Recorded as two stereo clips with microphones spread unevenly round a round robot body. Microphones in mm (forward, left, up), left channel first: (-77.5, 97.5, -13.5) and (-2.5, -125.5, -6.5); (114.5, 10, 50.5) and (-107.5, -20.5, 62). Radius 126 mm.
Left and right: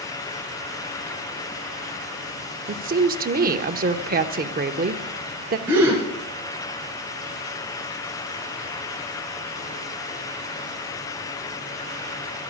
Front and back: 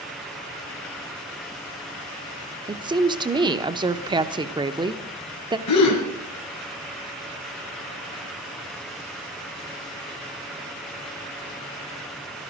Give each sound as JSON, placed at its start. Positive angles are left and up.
{"t": 2.7, "sound": "a woman speaking", "azimuth_deg": -105, "distance_m": 0.8}
{"t": 5.7, "sound": "a gasp", "azimuth_deg": 10, "distance_m": 4.0}